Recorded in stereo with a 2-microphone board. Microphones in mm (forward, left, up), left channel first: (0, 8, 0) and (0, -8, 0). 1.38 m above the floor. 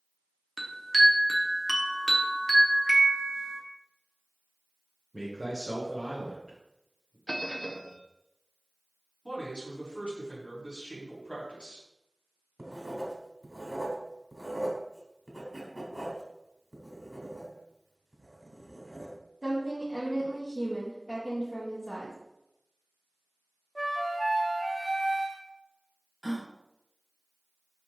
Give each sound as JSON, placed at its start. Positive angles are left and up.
{"t": 0.6, "sound": "a chime", "side_deg": -5, "distance_m": 1.0}
{"t": 5.1, "sound": "a man speaking", "side_deg": -45, "distance_m": 1.4}
{"t": 7.3, "sound": "a bell", "side_deg": 20, "distance_m": 0.7}
{"t": 9.2, "sound": "a man speaking", "side_deg": 70, "distance_m": 3.0}
{"t": 12.6, "sound": "writing", "side_deg": -5, "distance_m": 1.8}
{"t": 19.4, "sound": "a woman speaking", "side_deg": 55, "distance_m": 2.0}
{"t": 23.8, "sound": "a flute", "side_deg": 20, "distance_m": 1.0}
{"t": 26.2, "sound": "a gasp", "side_deg": -10, "distance_m": 0.7}